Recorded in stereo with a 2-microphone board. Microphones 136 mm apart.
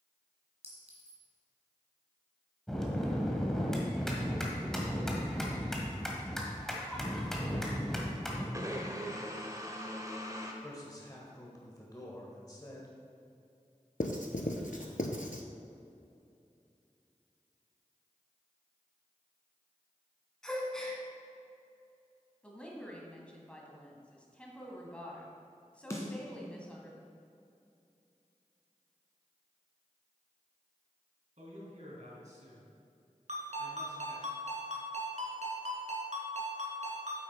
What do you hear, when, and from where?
0.6 s a clink: 45° right (ahead or behind), 2 m
2.7 s a bell: 5° left (ahead or behind), 1.5 m
8.5 s a blender: 25° right (ahead or behind), 1.1 m
10.6 s a man speaking: 25° left (ahead or behind), 1.4 m
14.0 s writing: 80° left, 1.0 m
20.4 s a gasp: 5° left (ahead or behind), 1.4 m
22.4 s a woman speaking: 10° left (ahead or behind), 1.8 m
25.9 s a snare drum: 20° left (ahead or behind), 1.6 m
31.4 s a man speaking: 65° right (ahead or behind), 2.5 m
33.3 s a ringtone: 60° right (ahead or behind), 1.8 m